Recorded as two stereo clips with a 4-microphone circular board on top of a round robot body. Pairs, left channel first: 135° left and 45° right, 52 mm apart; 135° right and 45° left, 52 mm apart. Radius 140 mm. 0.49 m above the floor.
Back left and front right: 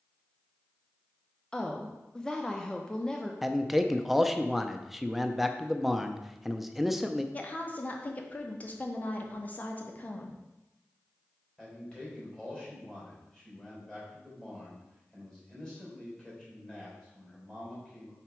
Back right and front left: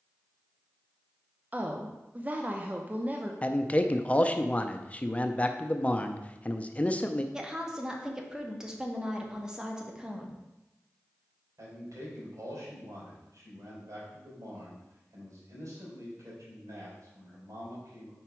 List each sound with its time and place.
1.5 s a woman speaking: 70° left, 0.8 m
3.4 s a man speaking: 125° right, 0.7 m
7.3 s a woman speaking: 115° left, 1.1 m
11.6 s a man speaking: 65° left, 3 m